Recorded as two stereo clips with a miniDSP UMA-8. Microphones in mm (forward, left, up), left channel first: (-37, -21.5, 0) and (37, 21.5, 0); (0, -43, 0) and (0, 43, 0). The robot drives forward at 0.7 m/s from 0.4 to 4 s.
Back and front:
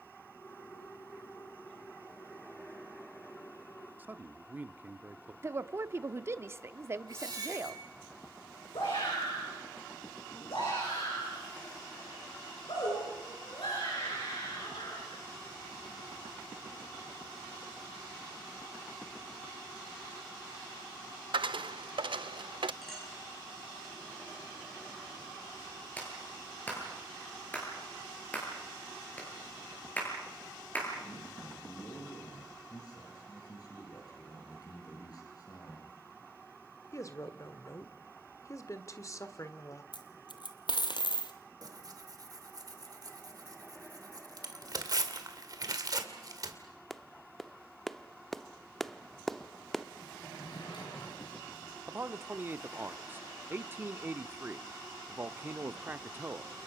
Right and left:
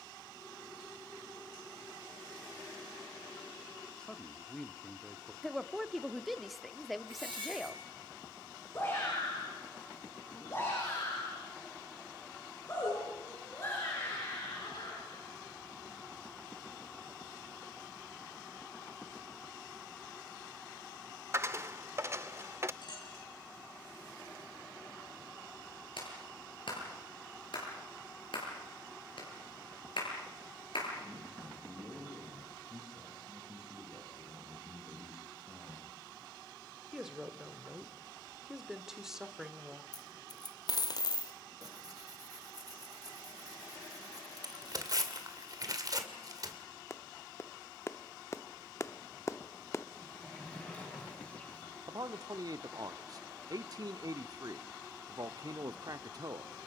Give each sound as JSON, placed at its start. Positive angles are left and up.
{"t": 4.0, "sound": "a man speaking", "azimuth_deg": -15, "distance_m": 0.8}
{"t": 5.4, "sound": "a woman speaking", "azimuth_deg": 0, "distance_m": 0.8}
{"t": 7.1, "sound": "a squeak", "azimuth_deg": 70, "distance_m": 5.0}
{"t": 8.7, "sound": "a shout", "azimuth_deg": -145, "distance_m": 7.5}
{"t": 14.6, "sound": "laughter", "azimuth_deg": -130, "distance_m": 8.0}
{"t": 21.3, "sound": "a dropped coin", "azimuth_deg": 35, "distance_m": 0.5}
{"t": 22.8, "sound": "a clink", "azimuth_deg": -65, "distance_m": 8.0}
{"t": 26.0, "sound": "a clap", "azimuth_deg": -80, "distance_m": 8.0}
{"t": 31.0, "sound": "a man speaking", "azimuth_deg": 170, "distance_m": 9.0}
{"t": 36.9, "sound": "a woman speaking", "azimuth_deg": 175, "distance_m": 1.5}
{"t": 39.9, "sound": "a dropped coin", "azimuth_deg": -125, "distance_m": 1.7}
{"t": 41.6, "sound": "tearing paper", "azimuth_deg": 60, "distance_m": 2.0}
{"t": 46.9, "sound": "a clap", "azimuth_deg": -65, "distance_m": 0.7}
{"t": 50.0, "sound": "a sliding door", "azimuth_deg": -165, "distance_m": 8.0}
{"t": 51.9, "sound": "a man speaking", "azimuth_deg": 85, "distance_m": 0.9}